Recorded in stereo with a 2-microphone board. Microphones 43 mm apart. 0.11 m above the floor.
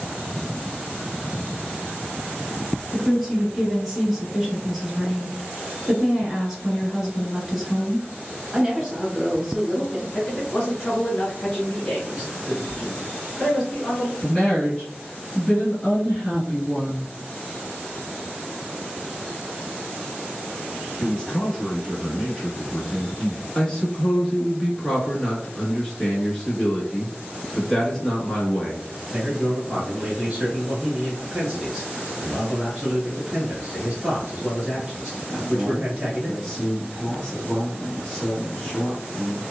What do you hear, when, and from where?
2.9 s a woman speaking: 10° right (ahead or behind), 1.1 m
8.5 s a woman speaking: 10° right (ahead or behind), 1.3 m
10.1 s a man speaking: 15° left (ahead or behind), 1.6 m
14.2 s a woman speaking: 10° left (ahead or behind), 1.8 m
21.0 s a man speaking: 15° left (ahead or behind), 1.1 m
23.6 s a man speaking: 10° left (ahead or behind), 1.1 m
29.1 s a man speaking: 25° right (ahead or behind), 1.6 m
35.3 s a man speaking: 10° left (ahead or behind), 1.3 m